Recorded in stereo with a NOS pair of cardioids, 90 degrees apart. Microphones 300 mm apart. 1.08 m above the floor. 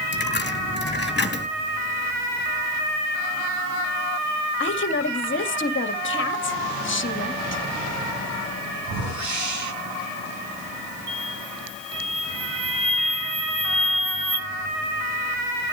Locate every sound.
0.1 s a dropped coin: 35° left, 3 m
4.6 s a woman speaking: 40° left, 2.5 m
8.9 s a whoosh: 70° right, 4 m
11.1 s an explosion: 55° right, 7.5 m